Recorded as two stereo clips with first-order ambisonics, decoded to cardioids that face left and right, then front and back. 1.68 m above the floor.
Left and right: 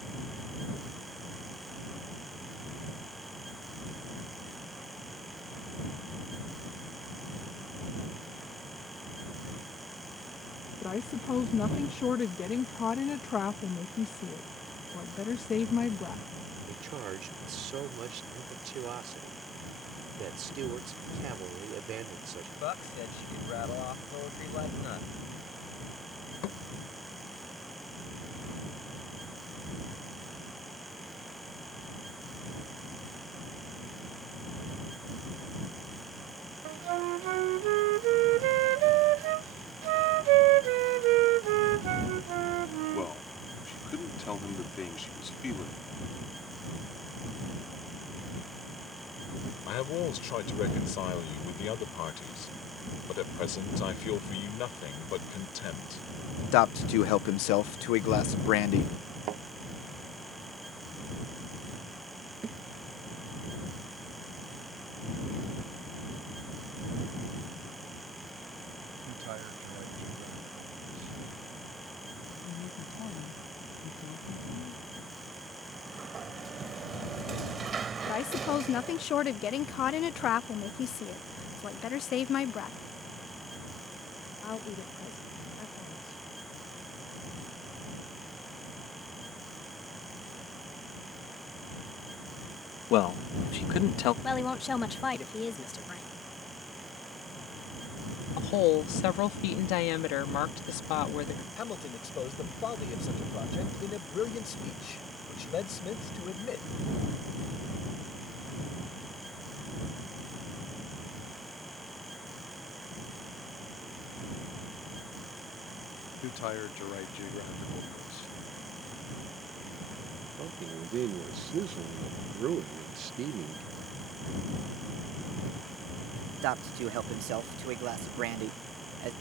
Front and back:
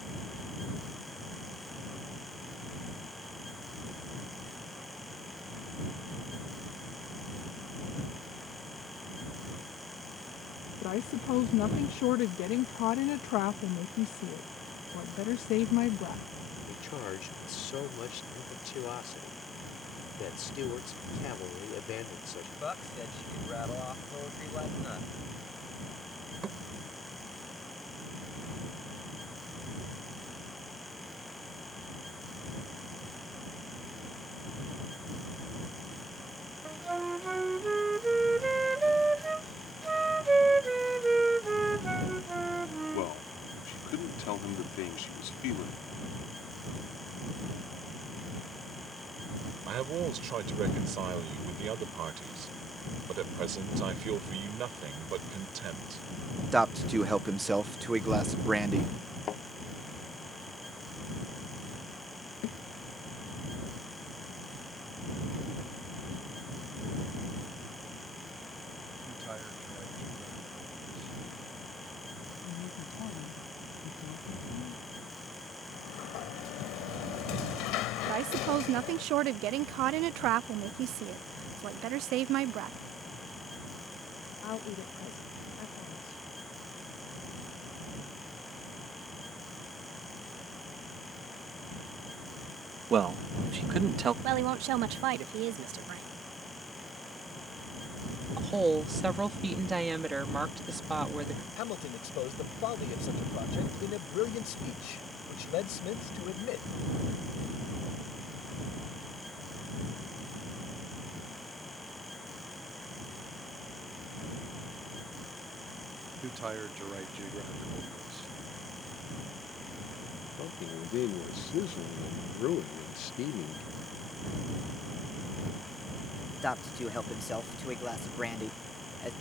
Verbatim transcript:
But I suppose nothing short of getting caught in a trap will make me see it, or I'd better save my breath. They charged with so much impetuosity that Stuart's cavalry abandoned such. Buck said she could rattle off poetry like nothing. Well, she couldn't tell him the thing she was feeling. I have always tried to reconcile you with the other parties, but at present I feel for you nothing but contempt. Stopped to help himself to a glass of brandy. I suppose nothing short of getting caught in a trap will make me see it, so I'd better save my breath. I'll eat it present. I promise. Well, if she couldn't tell... Well, he won't show much fight if he is Mister Brain. A hole several feet in diameter marked the spot where the... Hamilton exposed the folly of such a project in a brilliant speech, which led Smith to admit... Too tired to write geographical notes. Something within was sizzling and brewing and steaming. Stopped to help himself to a glass of brandy. As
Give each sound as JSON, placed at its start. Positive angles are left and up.
{"t": 10.8, "sound": "a woman speaking", "azimuth_deg": 25}
{"t": 16.7, "sound": "a man speaking", "azimuth_deg": -40}
{"t": 22.6, "sound": "a man speaking", "azimuth_deg": 70}
{"t": 26.4, "sound": "a thud", "azimuth_deg": 115}
{"t": 36.6, "sound": "a flute", "azimuth_deg": -100}
{"t": 42.9, "sound": "a man speaking", "azimuth_deg": 15}
{"t": 49.7, "sound": "a man speaking", "azimuth_deg": 130}
{"t": 56.5, "sound": "a man speaking", "azimuth_deg": 100}
{"t": 59.3, "sound": "a thud", "azimuth_deg": -55}
{"t": 62.4, "sound": "a thud", "azimuth_deg": -20}
{"t": 69.1, "sound": "a man speaking", "azimuth_deg": -105}
{"t": 72.4, "sound": "a woman speaking", "azimuth_deg": 40}
{"t": 75.7, "sound": "a sliding door", "azimuth_deg": -25}
{"t": 78.1, "sound": "a woman speaking", "azimuth_deg": 145}
{"t": 84.4, "sound": "a woman speaking", "azimuth_deg": 35}
{"t": 92.9, "sound": "a man speaking", "azimuth_deg": 120}
{"t": 94.2, "sound": "a woman speaking", "azimuth_deg": 165}
{"t": 98.4, "sound": "a woman speaking", "azimuth_deg": 100}
{"t": 101.6, "sound": "a man speaking", "azimuth_deg": 30}
{"t": 116.2, "sound": "a man speaking", "azimuth_deg": 110}
{"t": 120.4, "sound": "a man speaking", "azimuth_deg": -40}
{"t": 126.4, "sound": "a man speaking", "azimuth_deg": -85}